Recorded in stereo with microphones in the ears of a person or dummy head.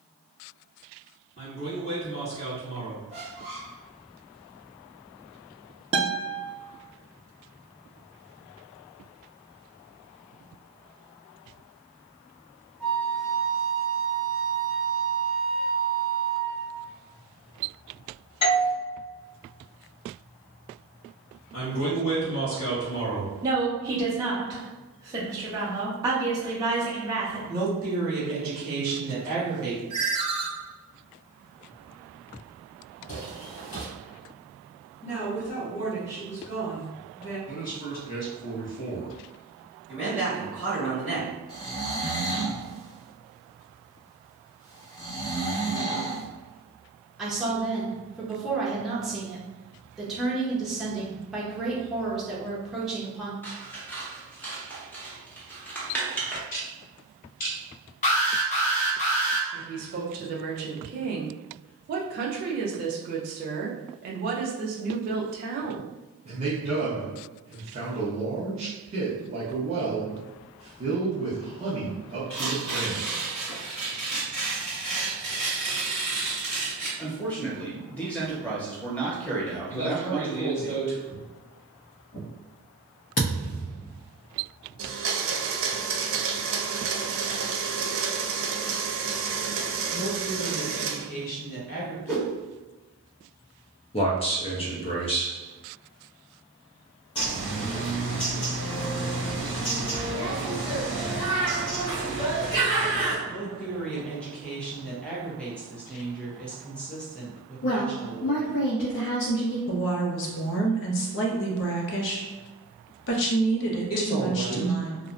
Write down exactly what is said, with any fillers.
I'm going away to Moscow tomorrow. I'm going away to Moscow tomorrow. No, he does not, said Mister Brownlow, obviously rising in wrath. No theory of education that aggravates. Now, without warning, she was gone. Then let us first ask for reform. He ran back and caught her around the neck. I saw then, for before I had not seen him, the turning and descending by great horrors that were approaching upon He spoke to the merchant king. What country is this, good sir? And what is this new-built town? And they dug and found a large pit like a well, filled with honey up to the brim. Unfortunately, these enterprises were not carried out without much cruelty. Education that aggravates. Locke's Ancient Grace. No theory of education that aggravates this danger is consistent with well, national. Mark Rain took the house in Geneva. The water was warm and slightly brackish, but she needed it it's too much right. to mind.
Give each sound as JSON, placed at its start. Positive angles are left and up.
{"t": 1.4, "sound": "a man speaking", "side_deg": 30, "distance_m": 1.2}
{"t": 3.1, "sound": "a squeak", "side_deg": 5, "distance_m": 0.6}
{"t": 5.9, "sound": "a guitar", "side_deg": -25, "distance_m": 0.6}
{"t": 12.8, "sound": "a flute", "side_deg": 5, "distance_m": 1.5}
{"t": 18.4, "sound": "a doorbell", "side_deg": 30, "distance_m": 1.0}
{"t": 21.5, "sound": "a man speaking", "side_deg": 65, "distance_m": 1.1}
{"t": 23.4, "sound": "a woman speaking", "side_deg": -20, "distance_m": 0.9}
{"t": 27.5, "sound": "a woman speaking", "side_deg": -55, "distance_m": 1.4}
{"t": 29.9, "sound": "a ringtone", "side_deg": -55, "distance_m": 1.0}
{"t": 33.1, "sound": "footsteps", "side_deg": 40, "distance_m": 1.5}
{"t": 35.0, "sound": "a woman speaking", "side_deg": 25, "distance_m": 0.8}
{"t": 37.5, "sound": "a man speaking", "side_deg": 35, "distance_m": 0.8}
{"t": 39.9, "sound": "a man speaking", "side_deg": -10, "distance_m": 1.2}
{"t": 41.5, "sound": "snoring", "side_deg": 20, "distance_m": 0.7}
{"t": 47.2, "sound": "a woman speaking", "side_deg": 0, "distance_m": 0.6}
{"t": 53.4, "sound": "scissors", "side_deg": 10, "distance_m": 0.6}
{"t": 56.5, "sound": "ticking", "side_deg": 45, "distance_m": 0.8}
{"t": 58.0, "sound": "an alarm", "side_deg": 40, "distance_m": 0.6}
{"t": 59.5, "sound": "a woman speaking", "side_deg": -45, "distance_m": 0.6}
{"t": 66.2, "sound": "a man speaking", "side_deg": -30, "distance_m": 0.7}
{"t": 72.3, "sound": "tearing paper", "side_deg": 5, "distance_m": 1.6}
{"t": 77.0, "sound": "a man speaking", "side_deg": 10, "distance_m": 1.0}
{"t": 79.7, "sound": "a man speaking", "side_deg": 10, "distance_m": 1.3}
{"t": 81.1, "sound": "footsteps", "side_deg": -15, "distance_m": 1.1}
{"t": 83.2, "sound": "a thud", "side_deg": 25, "distance_m": 0.5}
{"t": 84.8, "sound": "a blender", "side_deg": -60, "distance_m": 0.8}
{"t": 89.9, "sound": "a woman speaking", "side_deg": 45, "distance_m": 0.9}
{"t": 92.1, "sound": "a whoosh", "side_deg": 5, "distance_m": 1.6}
{"t": 93.9, "sound": "a man speaking", "side_deg": 25, "distance_m": 0.6}
{"t": 97.2, "sound": "a bird", "side_deg": 20, "distance_m": 0.7}
{"t": 103.3, "sound": "a woman speaking", "side_deg": 5, "distance_m": 0.5}
{"t": 107.6, "sound": "a woman speaking", "side_deg": 55, "distance_m": 0.5}
{"t": 109.7, "sound": "a woman speaking", "side_deg": 65, "distance_m": 0.6}
{"t": 113.9, "sound": "a woman speaking", "side_deg": 70, "distance_m": 1.0}